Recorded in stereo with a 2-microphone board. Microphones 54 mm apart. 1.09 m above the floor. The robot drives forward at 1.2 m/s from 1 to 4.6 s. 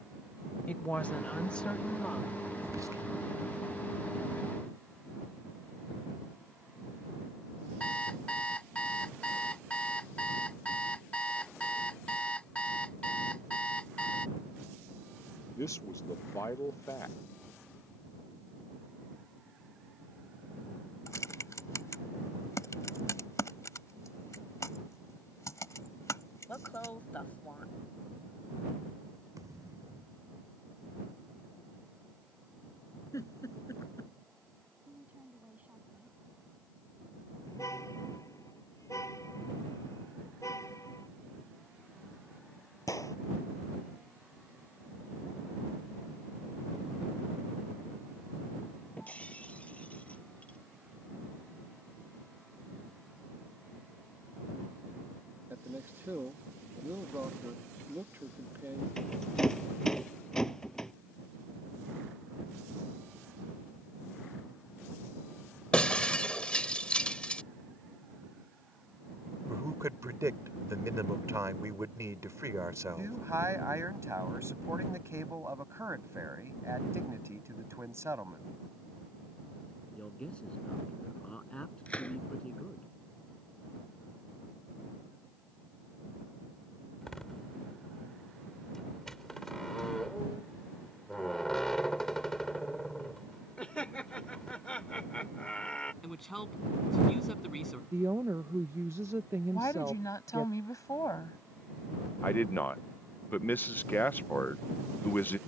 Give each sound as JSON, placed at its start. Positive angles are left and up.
{"t": 0.7, "sound": "a woman speaking", "side_deg": 30}
{"t": 2.6, "sound": "whispering", "side_deg": -90}
{"t": 7.8, "sound": "an alarm clock", "side_deg": 25}
{"t": 15.6, "sound": "a man speaking", "side_deg": 65}
{"t": 21.1, "sound": "typing on a keyboard", "side_deg": 70}
{"t": 26.5, "sound": "a woman speaking", "side_deg": 25}
{"t": 29.4, "sound": "a thud", "side_deg": -75}
{"t": 33.1, "sound": "a giggle", "side_deg": 70}
{"t": 34.9, "sound": "a woman speaking", "side_deg": -25}
{"t": 37.5, "sound": "a car horn", "side_deg": 70}
{"t": 42.9, "sound": "a gunshot", "side_deg": 85}
{"t": 49.0, "sound": "breaking glass", "side_deg": 25}
{"t": 55.5, "sound": "a man speaking", "side_deg": -40}
{"t": 59.0, "sound": "a rattle", "side_deg": 10}
{"t": 65.7, "sound": "breaking glass", "side_deg": 20}
{"t": 69.5, "sound": "a man speaking", "side_deg": -60}
{"t": 73.0, "sound": "a man speaking", "side_deg": -55}
{"t": 79.9, "sound": "a man speaking", "side_deg": 20}
{"t": 81.9, "sound": "a gunshot", "side_deg": 25}
{"t": 87.0, "sound": "a door slam", "side_deg": 5}
{"t": 93.6, "sound": "laughter", "side_deg": 20}
{"t": 96.0, "sound": "a man speaking", "side_deg": 5}
{"t": 97.9, "sound": "a woman speaking", "side_deg": -55}
{"t": 99.5, "sound": "a woman speaking", "side_deg": 80}
{"t": 102.2, "sound": "a man speaking", "side_deg": 35}